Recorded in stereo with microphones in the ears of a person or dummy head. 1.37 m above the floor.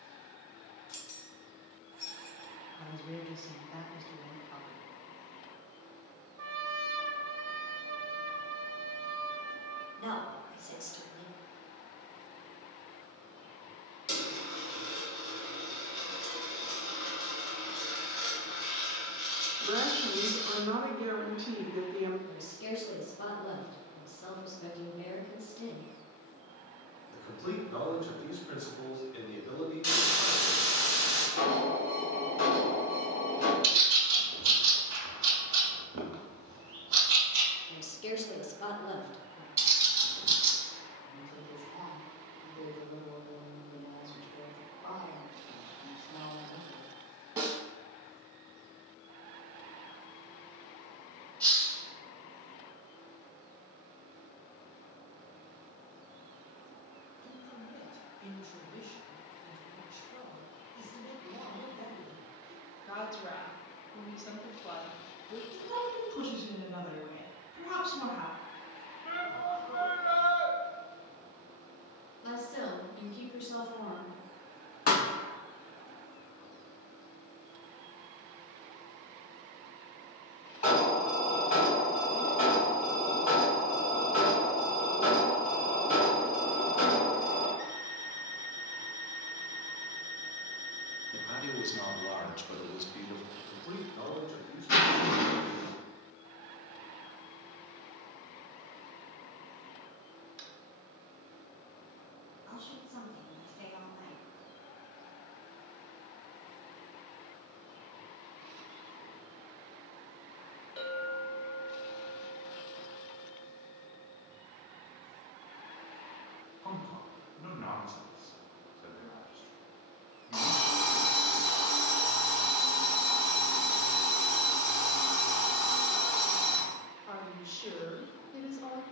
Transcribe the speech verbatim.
I was weirdly saying that was the right call. No, I said stupidly. Rations are not a guarantee that the... There was scarcely a spot left, and a self-respecting bear could sting. The complete knowledge of these principles and the ability to apply them. There was scarcely a spot left. Until this time, there's a little organizer trail to climb. You smell like effort. To commit in tradition and much trouble is to make law more valuable. God's wrath, when he sent the flood. Let me put it in another way, perhaps more happily. Lie still and keep yourself warm. The patio was not large, but it was beautiful. The complete knowledge of these principles. I'll shoot something if I stay all night. Come, come, no nonsense, said the magistrate. Are you sure it is all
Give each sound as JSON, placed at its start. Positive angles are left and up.
{"t": 0.9, "sound": "keys jangling", "side_deg": 60, "distance_m": 0.6}
{"t": 2.8, "sound": "a man speaking", "side_deg": 0, "distance_m": 0.6}
{"t": 6.4, "sound": "a trumpet", "side_deg": -70, "distance_m": 0.5}
{"t": 10.0, "sound": "a woman speaking", "side_deg": 75, "distance_m": 1.3}
{"t": 14.1, "sound": "a dropped coin", "side_deg": 35, "distance_m": 1.8}
{"t": 19.6, "sound": "a woman speaking", "side_deg": -30, "distance_m": 0.5}
{"t": 22.3, "sound": "a woman speaking", "side_deg": 70, "distance_m": 0.8}
{"t": 27.1, "sound": "a man speaking", "side_deg": 55, "distance_m": 1.6}
{"t": 29.8, "sound": "a hiss", "side_deg": 85, "distance_m": 1.4}
{"t": 31.4, "sound": "an alarm", "side_deg": 45, "distance_m": 1.5}
{"t": 33.6, "sound": "a bird", "side_deg": -75, "distance_m": 0.7}
{"t": 37.7, "sound": "a woman speaking", "side_deg": 35, "distance_m": 0.5}
{"t": 39.6, "sound": "a bird", "side_deg": -10, "distance_m": 0.8}
{"t": 41.0, "sound": "a woman speaking", "side_deg": 80, "distance_m": 1.4}
{"t": 47.4, "sound": "a snare drum", "side_deg": -5, "distance_m": 0.9}
{"t": 51.4, "sound": "a hiss", "side_deg": 15, "distance_m": 1.0}
{"t": 57.2, "sound": "a man speaking", "side_deg": 75, "distance_m": 1.8}
{"t": 62.9, "sound": "a woman speaking", "side_deg": 25, "distance_m": 1.3}
{"t": 65.5, "sound": "a woman speaking", "side_deg": 80, "distance_m": 1.8}
{"t": 69.0, "sound": "a shout", "side_deg": 45, "distance_m": 1.0}
{"t": 72.2, "sound": "a woman speaking", "side_deg": 65, "distance_m": 0.9}
{"t": 74.9, "sound": "a pop", "side_deg": 45, "distance_m": 0.5}
{"t": 80.6, "sound": "an alarm", "side_deg": 30, "distance_m": 1.1}
{"t": 87.6, "sound": "an alarm clock", "side_deg": 20, "distance_m": 1.3}
{"t": 91.1, "sound": "a man speaking", "side_deg": 50, "distance_m": 0.6}
{"t": 93.3, "sound": "a man speaking", "side_deg": 35, "distance_m": 1.0}
{"t": 94.7, "sound": "a zipper", "side_deg": 60, "distance_m": 1.0}
{"t": 100.4, "sound": "tapping", "side_deg": -55, "distance_m": 0.6}
{"t": 102.5, "sound": "a woman speaking", "side_deg": 80, "distance_m": 2.0}
{"t": 110.8, "sound": "a clink", "side_deg": 25, "distance_m": 1.2}
{"t": 116.6, "sound": "a man speaking", "side_deg": 30, "distance_m": 1.2}
{"t": 120.3, "sound": "an alarm clock", "side_deg": 35, "distance_m": 1.5}
{"t": 127.1, "sound": "a woman speaking", "side_deg": 20, "distance_m": 0.9}